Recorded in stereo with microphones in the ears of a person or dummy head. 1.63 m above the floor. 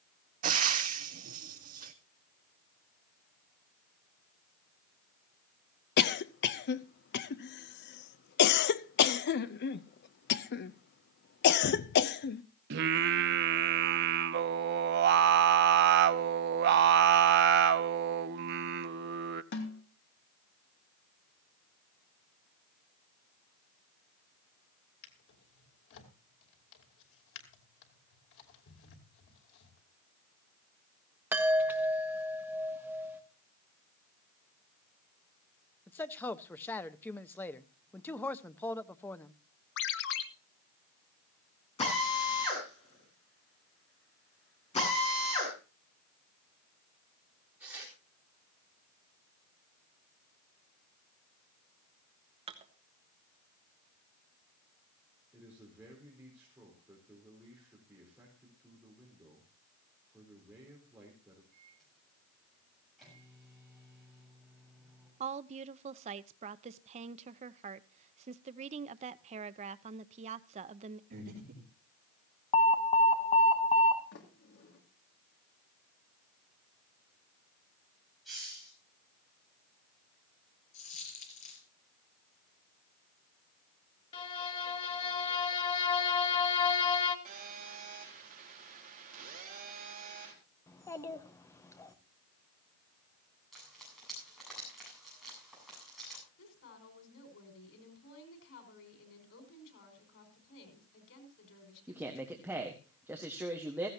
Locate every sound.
0.4 s frying: 50° right (ahead or behind), 0.8 m
6.0 s a cough: 50° left (ahead or behind), 0.6 m
12.7 s singing: 55° right (ahead or behind), 0.6 m
19.5 s a snare drum: 55° left (ahead or behind), 2.5 m
25.0 s a drawer: 65° left (ahead or behind), 2.5 m
31.3 s a chime: 15° right (ahead or behind), 1.3 m
35.9 s a man speaking: 15° left (ahead or behind), 0.7 m
39.8 s a ringtone: 60° left (ahead or behind), 1.0 m
41.8 s a drill: 30° left (ahead or behind), 6.5 m
47.6 s tearing paper: 10° right (ahead or behind), 4 m
52.5 s dishes clattering: 40° right (ahead or behind), 1.2 m
55.3 s a man speaking: 15° right (ahead or behind), 4 m
61.5 s a microwave: 5° right (ahead or behind), 7 m
65.2 s a woman speaking: 35° right (ahead or behind), 0.6 m
71.1 s breathing: 60° right (ahead or behind), 3.5 m
72.5 s an alarm: 30° left (ahead or behind), 1.4 m
74.1 s a sliding door: 55° left (ahead or behind), 2 m
78.2 s a hiss: 5° right (ahead or behind), 6 m
80.7 s a dropped coin: 35° left (ahead or behind), 4 m
84.1 s a violin: 35° left (ahead or behind), 1.7 m
87.2 s a phone buzzing: 50° right (ahead or behind), 3.5 m
90.7 s a child speaking: 15° left (ahead or behind), 1.0 m
93.5 s frying: 5° right (ahead or behind), 8 m
96.4 s a woman speaking: 75° left (ahead or behind), 5.5 m
101.9 s a man speaking: 15° right (ahead or behind), 1.3 m